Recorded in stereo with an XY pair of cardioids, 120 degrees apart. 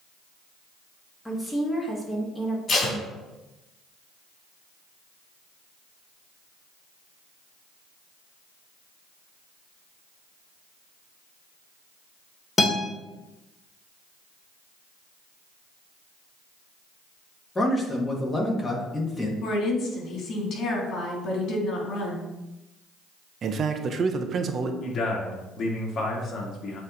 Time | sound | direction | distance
1.2 | a woman speaking | 10° left | 1.9 m
2.7 | tape being pulled | 30° left | 3 m
12.6 | a guitar | 25° left | 2.5 m
17.6 | a man speaking | 15° left | 2.0 m
19.4 | a woman speaking | 55° left | 3 m
23.4 | a man speaking | 45° right | 0.8 m
24.8 | a man speaking | 45° left | 2.5 m